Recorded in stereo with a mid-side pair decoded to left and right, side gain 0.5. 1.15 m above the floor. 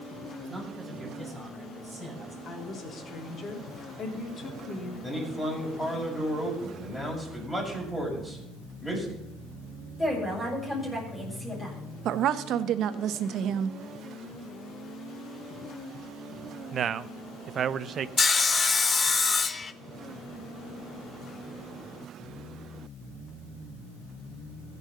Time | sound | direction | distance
0.3 | a man speaking | straight ahead | 6 m
2.5 | a woman speaking | 45° left | 3 m
5.0 | a man speaking | 10° left | 7 m
10.0 | a woman speaking | 10° left | 6.5 m
12.1 | a woman speaking | 65° right | 1.0 m
16.7 | a man speaking | 50° right | 0.6 m
18.2 | sawing | 35° left | 0.6 m